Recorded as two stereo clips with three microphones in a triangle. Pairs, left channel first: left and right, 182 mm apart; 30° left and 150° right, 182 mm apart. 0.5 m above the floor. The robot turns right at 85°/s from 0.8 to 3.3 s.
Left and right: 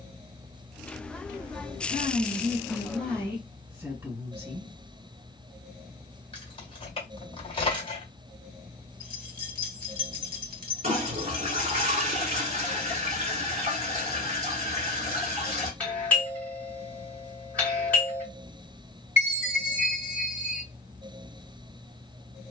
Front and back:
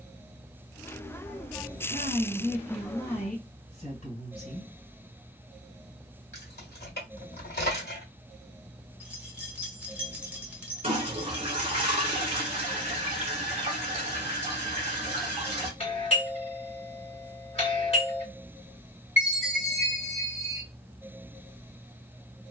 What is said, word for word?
I would like time if you like, said the Woozy.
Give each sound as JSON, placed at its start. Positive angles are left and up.
{"t": 1.8, "sound": "a woman speaking", "azimuth_deg": -140, "distance_m": 1.7}
{"t": 6.3, "sound": "keys jangling", "azimuth_deg": 30, "distance_m": 1.3}
{"t": 9.0, "sound": "keys jangling", "azimuth_deg": -65, "distance_m": 0.8}
{"t": 10.8, "sound": "a toilet flushing", "azimuth_deg": -110, "distance_m": 1.6}
{"t": 15.8, "sound": "a doorbell", "azimuth_deg": 15, "distance_m": 2.0}
{"t": 19.2, "sound": "a chime", "azimuth_deg": 55, "distance_m": 1.6}